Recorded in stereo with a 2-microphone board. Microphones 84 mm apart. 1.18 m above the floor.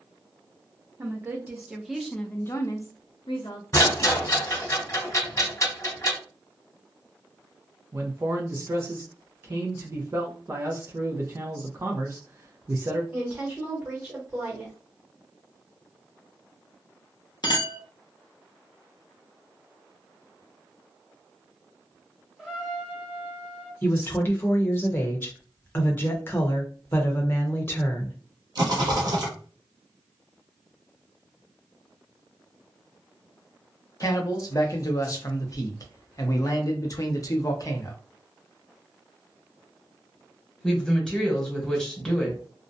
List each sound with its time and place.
1.0 s a woman speaking: 30° right (ahead or behind), 0.9 m; by 3.6 s 80° left, 0.7 m
3.7 s a rattle: 40° left (ahead or behind), 1.3 m
7.9 s a man speaking: 30° right (ahead or behind), 0.6 m
13.1 s a woman speaking: 20° right (ahead or behind), 1.2 m
17.4 s a clink: 55° left (ahead or behind), 0.8 m
22.4 s a trumpet: centre (ahead or behind), 0.7 m
23.8 s a woman speaking: 25° left (ahead or behind), 0.8 m
28.6 s a rattle: 50° right (ahead or behind), 1.2 m
34.0 s a man speaking: 45° left (ahead or behind), 0.6 m
40.6 s a woman speaking: 10° left (ahead or behind), 1.0 m